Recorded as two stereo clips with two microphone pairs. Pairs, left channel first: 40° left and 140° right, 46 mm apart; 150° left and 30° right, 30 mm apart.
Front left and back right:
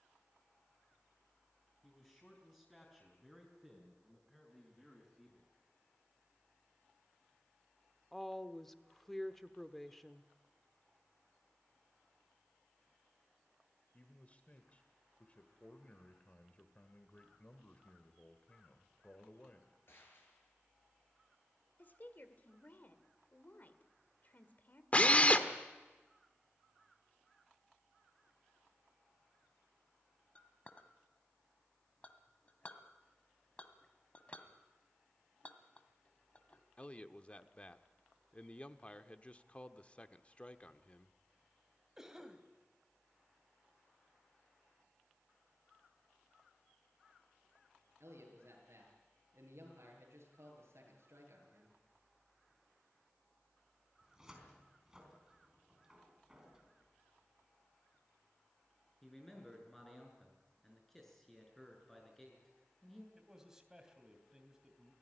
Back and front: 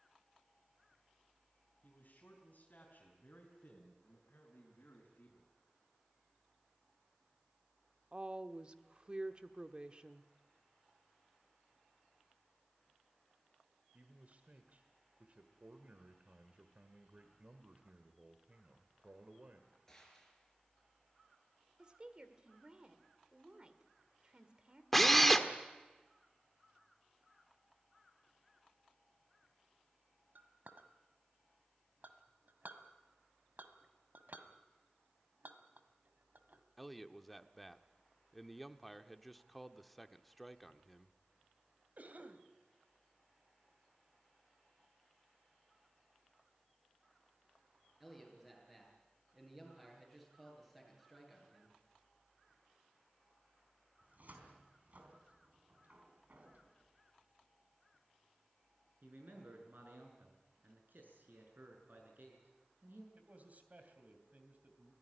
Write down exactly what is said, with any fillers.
He was short in stature, very thin, and apparently very feeble. All was clear to probation. Even the snakes, which at ordinary times are found in great numbers near the volcano, crawled away. His figure became red, white, transparent. Elliot was at bat, and the umpire had just called the second strike on him. Elliot was at bat, and the umpire had just called the second strike on him. He remembered Marianka and the kiss he had heard by the gate. And he, it was especially things that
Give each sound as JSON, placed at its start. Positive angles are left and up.
{"t": 1.8, "sound": "a man speaking", "azimuth_deg": 105, "distance_m": 4.0}
{"t": 8.1, "sound": "a woman speaking", "azimuth_deg": -35, "distance_m": 1.0}
{"t": 13.9, "sound": "a man speaking", "azimuth_deg": -10, "distance_m": 1.6}
{"t": 19.9, "sound": "a gunshot", "azimuth_deg": 70, "distance_m": 5.5}
{"t": 21.8, "sound": "a woman speaking", "azimuth_deg": 15, "distance_m": 1.9}
{"t": 24.9, "sound": "a drill", "azimuth_deg": 70, "distance_m": 1.3}
{"t": 30.4, "sound": "a clink", "azimuth_deg": -20, "distance_m": 1.6}
{"t": 36.8, "sound": "a man speaking", "azimuth_deg": 60, "distance_m": 0.8}
{"t": 42.0, "sound": "a cough", "azimuth_deg": -60, "distance_m": 2.0}
{"t": 48.0, "sound": "a man speaking", "azimuth_deg": -120, "distance_m": 8.5}
{"t": 54.0, "sound": "a cupboard door", "azimuth_deg": -65, "distance_m": 4.0}
{"t": 59.0, "sound": "a man speaking", "azimuth_deg": -45, "distance_m": 6.0}
{"t": 63.1, "sound": "a man speaking", "azimuth_deg": -60, "distance_m": 3.0}